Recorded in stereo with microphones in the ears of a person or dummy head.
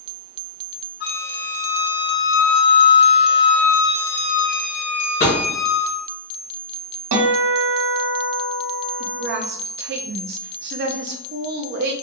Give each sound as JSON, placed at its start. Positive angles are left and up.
{"t": 1.0, "sound": "a flute", "side_deg": 60, "distance_m": 1.3}
{"t": 5.2, "sound": "a thud", "side_deg": 40, "distance_m": 1.4}
{"t": 7.1, "sound": "a guitar", "side_deg": -70, "distance_m": 1.4}
{"t": 9.0, "sound": "a woman speaking", "side_deg": -50, "distance_m": 0.5}